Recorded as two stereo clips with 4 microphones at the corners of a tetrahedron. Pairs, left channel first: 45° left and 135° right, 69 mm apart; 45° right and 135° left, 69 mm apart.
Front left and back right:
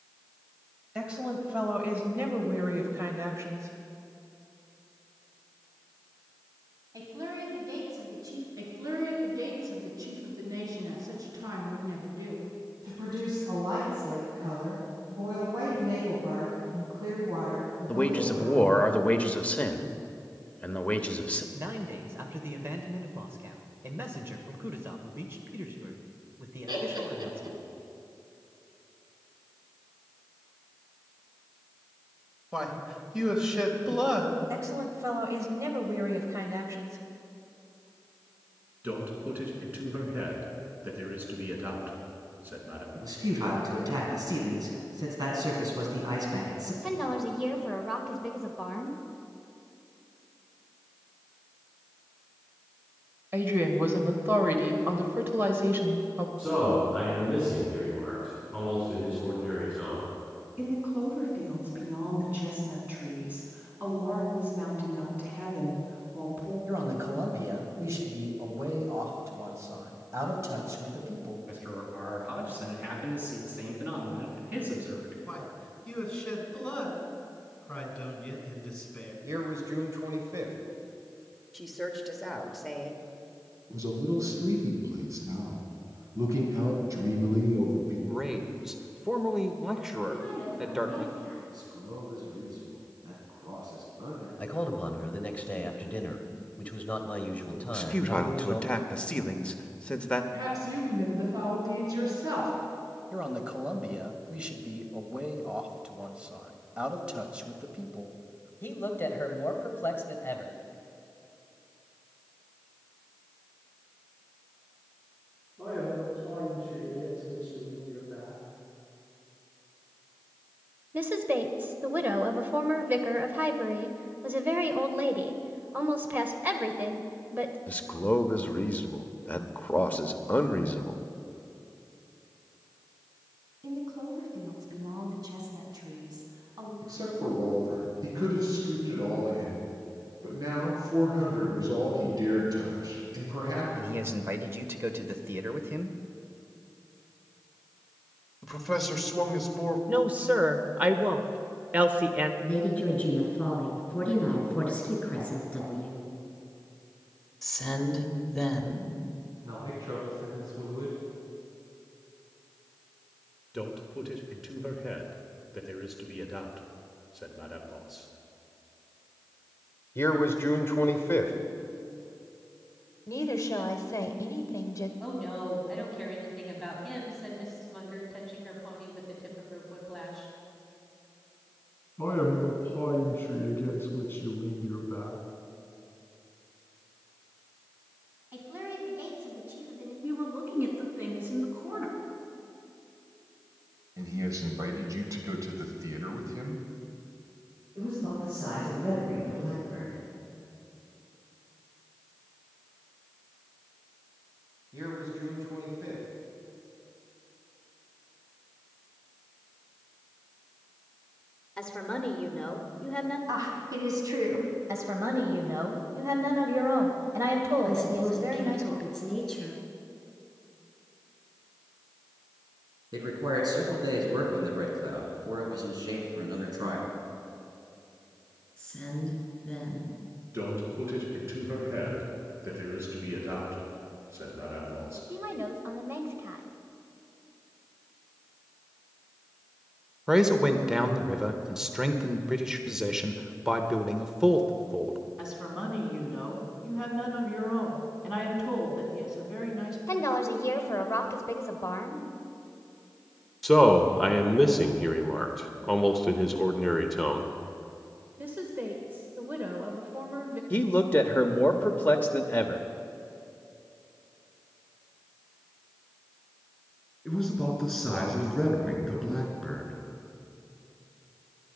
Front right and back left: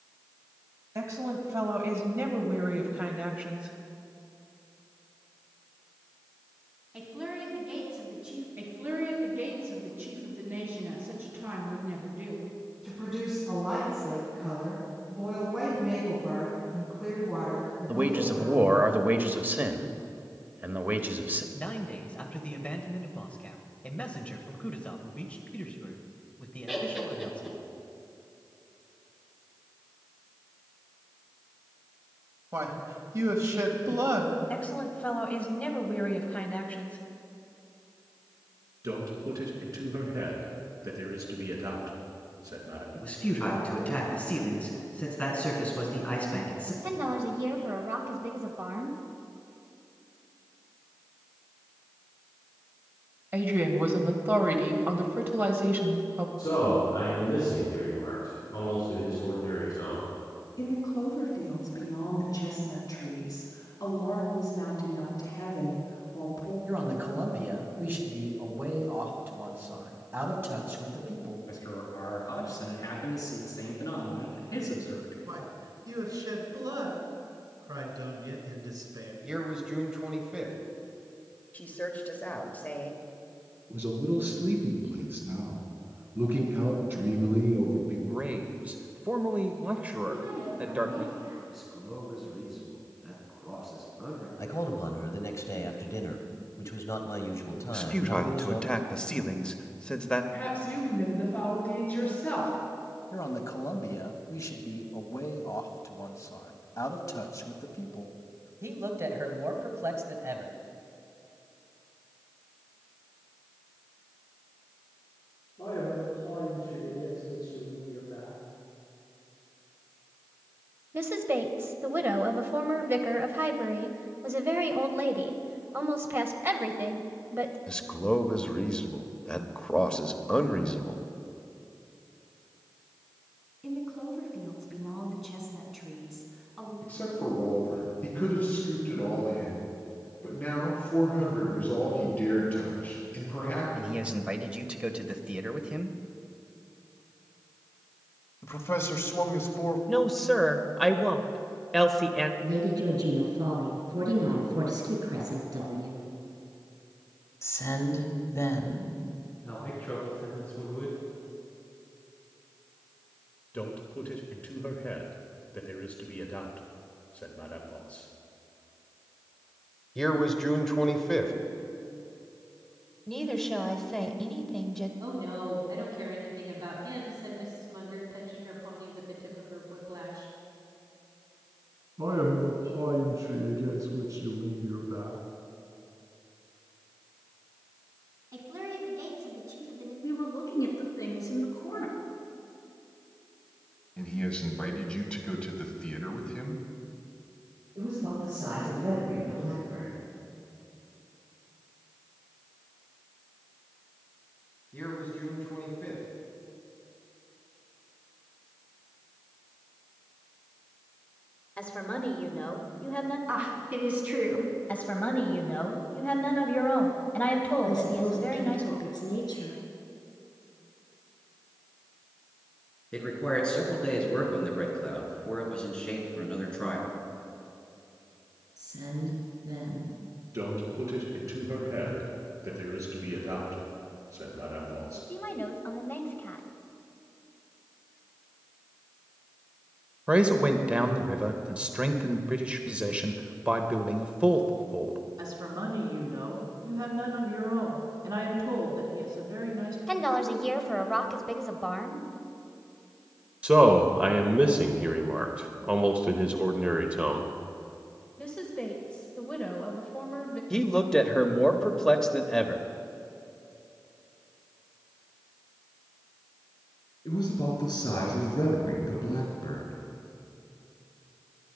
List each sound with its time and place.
0.9 s a woman speaking: 150° left, 2.5 m; by 3.8 s 155° right, 2 m
6.9 s a woman speaking: 150° right, 3 m
8.6 s a woman speaking: 170° right, 4 m
12.8 s a woman speaking: 145° right, 3.5 m
17.9 s a man speaking: 100° left, 1.0 m
21.5 s a man speaking: 105° right, 1.3 m
26.7 s laughter: 140° right, 4 m
32.5 s a man speaking: 145° left, 2 m
34.5 s a woman speaking: 110° right, 2.0 m
38.8 s a man speaking: 160° left, 3.5 m
43.0 s a man speaking: 115° right, 3 m
46.8 s a woman speaking: 135° left, 1.3 m
53.3 s a woman speaking: straight behind, 1.9 m
56.4 s a man speaking: 60° right, 4.5 m
60.6 s a woman speaking: 70° right, 4.5 m
66.7 s a man speaking: 170° right, 3 m
71.5 s a man speaking: 75° right, 4 m
75.3 s a man speaking: 120° left, 3 m
79.2 s a man speaking: 150° right, 1.8 m
81.5 s a woman speaking: 50° right, 1.5 m
83.7 s a man speaking: 170° right, 3 m
88.1 s a man speaking: 150° left, 1.0 m
90.1 s a woman speaking: 135° left, 5 m
91.5 s a man speaking: 140° right, 3 m
94.4 s a man speaking: 20° right, 1.5 m
97.6 s a man speaking: straight ahead, 0.9 m
100.3 s a woman speaking: 115° right, 4.5 m
103.1 s a man speaking: 65° right, 1.5 m
108.6 s a man speaking: 95° left, 1.6 m
115.6 s a man speaking: 65° right, 4 m
120.9 s a woman speaking: 175° left, 1.2 m
127.7 s a man speaking: 15° left, 0.8 m
133.6 s a woman speaking: 135° right, 3.5 m
136.8 s a man speaking: 115° right, 6 m
143.8 s a man speaking: 165° right, 1.0 m
148.4 s a man speaking: 45° right, 1.2 m
149.9 s a woman speaking: 135° right, 0.9 m
152.4 s a woman speaking: 120° left, 4.5 m
157.4 s a woman speaking: 40° right, 1.6 m
159.4 s a man speaking: 115° right, 3.5 m
163.5 s a man speaking: 55° right, 1.2 m
169.9 s a man speaking: 35° left, 1.3 m
173.1 s a woman speaking: 40° left, 1.1 m
175.0 s a woman speaking: 130° left, 2.5 m
182.0 s a man speaking: 110° left, 2.5 m
188.3 s a woman speaking: 165° left, 3.5 m
190.0 s a woman speaking: 75° right, 3.5 m
194.0 s a man speaking: 120° right, 2 m
197.8 s a man speaking: 170° left, 5.5 m
204.7 s a man speaking: 105° right, 3 m
211.6 s a woman speaking: 10° right, 1.5 m
213.3 s a woman speaking: 160° right, 2.5 m
214.7 s a woman speaking: 105° right, 2 m
217.7 s a woman speaking: 40° right, 4 m
222.9 s a man speaking: 120° right, 3.5 m
228.6 s a woman speaking: 120° left, 5 m
230.3 s a man speaking: 175° left, 4.5 m
235.1 s a woman speaking: 95° right, 1.4 m
240.1 s a man speaking: 160° left, 0.9 m
245.2 s a woman speaking: 145° left, 3.5 m
249.9 s a woman speaking: 40° left, 1.2 m
253.4 s a man speaking: 130° left, 0.8 m
258.2 s a woman speaking: 105° right, 1.3 m
260.5 s a man speaking: 25° left, 0.9 m
267.1 s a man speaking: 45° right, 5 m